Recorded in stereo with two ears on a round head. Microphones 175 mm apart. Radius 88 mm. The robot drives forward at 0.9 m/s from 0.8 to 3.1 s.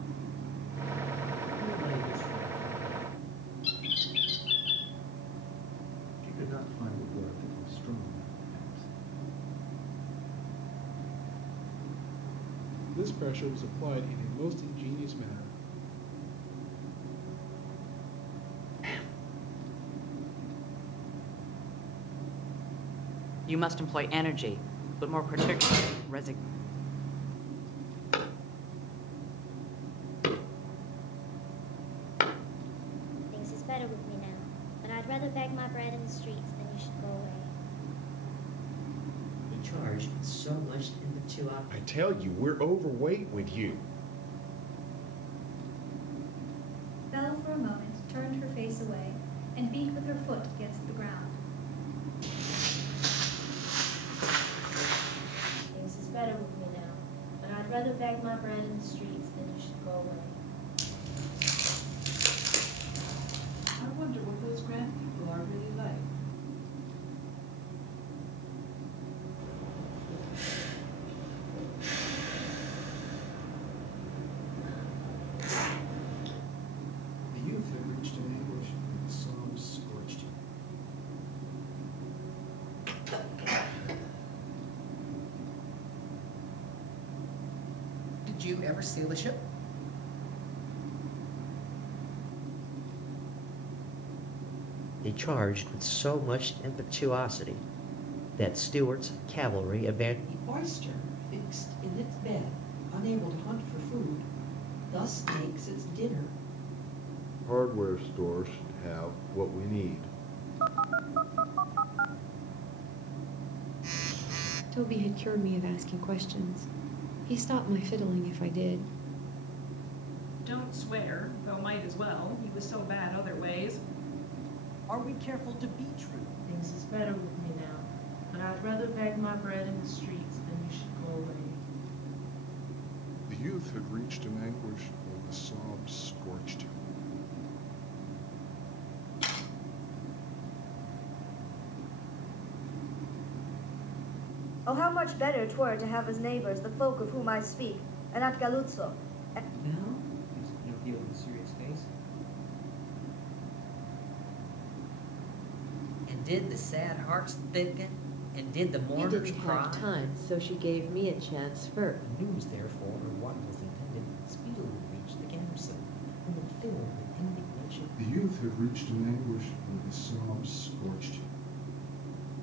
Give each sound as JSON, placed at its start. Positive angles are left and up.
{"t": 1.6, "sound": "a man speaking", "side_deg": 15, "distance_m": 4.0}
{"t": 3.6, "sound": "a bird", "side_deg": 35, "distance_m": 1.7}
{"t": 6.2, "sound": "a man speaking", "side_deg": -75, "distance_m": 7.0}
{"t": 12.9, "sound": "a man speaking", "side_deg": -35, "distance_m": 1.1}
{"t": 18.8, "sound": "whispering", "side_deg": 0, "distance_m": 2.5}
{"t": 23.5, "sound": "a woman speaking", "side_deg": 0, "distance_m": 1.0}
{"t": 25.4, "sound": "a door slam", "side_deg": -45, "distance_m": 7.0}
{"t": 28.1, "sound": "a clap", "side_deg": 45, "distance_m": 2.5}
{"t": 33.3, "sound": "a woman speaking", "side_deg": 35, "distance_m": 1.0}
{"t": 39.5, "sound": "a man speaking", "side_deg": -40, "distance_m": 6.0}
{"t": 41.7, "sound": "a man speaking", "side_deg": -40, "distance_m": 1.1}
{"t": 47.1, "sound": "a woman speaking", "side_deg": -45, "distance_m": 2.5}
{"t": 52.2, "sound": "footsteps", "side_deg": -25, "distance_m": 1.2}
{"t": 55.7, "sound": "a woman speaking", "side_deg": -50, "distance_m": 10.0}
{"t": 60.8, "sound": "a crack", "side_deg": -30, "distance_m": 4.5}
{"t": 63.8, "sound": "a woman speaking", "side_deg": -70, "distance_m": 9.0}
{"t": 69.4, "sound": "breathing", "side_deg": -35, "distance_m": 4.5}
{"t": 75.4, "sound": "a zipper", "side_deg": -35, "distance_m": 6.0}
{"t": 77.3, "sound": "a man speaking", "side_deg": -25, "distance_m": 3.0}
{"t": 82.9, "sound": "a sneeze", "side_deg": -50, "distance_m": 9.0}
{"t": 88.2, "sound": "a man speaking", "side_deg": -60, "distance_m": 2.0}
{"t": 95.0, "sound": "a man speaking", "side_deg": 5, "distance_m": 1.1}
{"t": 100.3, "sound": "a woman speaking", "side_deg": -45, "distance_m": 9.5}
{"t": 105.3, "sound": "chopping", "side_deg": -70, "distance_m": 4.5}
{"t": 107.5, "sound": "a man speaking", "side_deg": 5, "distance_m": 1.0}
{"t": 110.6, "sound": "a phone buzzing", "side_deg": -75, "distance_m": 0.5}
{"t": 114.7, "sound": "a woman speaking", "side_deg": -40, "distance_m": 1.2}
{"t": 120.5, "sound": "a woman speaking", "side_deg": 70, "distance_m": 3.0}
{"t": 124.9, "sound": "a man speaking", "side_deg": 0, "distance_m": 2.0}
{"t": 126.5, "sound": "a woman speaking", "side_deg": -50, "distance_m": 4.5}
{"t": 133.3, "sound": "a man speaking", "side_deg": 0, "distance_m": 0.8}
{"t": 139.2, "sound": "a camera shutter", "side_deg": 30, "distance_m": 3.0}
{"t": 144.7, "sound": "a woman speaking", "side_deg": 10, "distance_m": 1.6}
{"t": 149.5, "sound": "a man speaking", "side_deg": -35, "distance_m": 6.5}
{"t": 156.1, "sound": "a man speaking", "side_deg": -50, "distance_m": 1.8}
{"t": 159.0, "sound": "a woman speaking", "side_deg": -25, "distance_m": 1.0}
{"t": 162.0, "sound": "a man speaking", "side_deg": 30, "distance_m": 2.0}
{"t": 168.0, "sound": "a man speaking", "side_deg": -45, "distance_m": 8.0}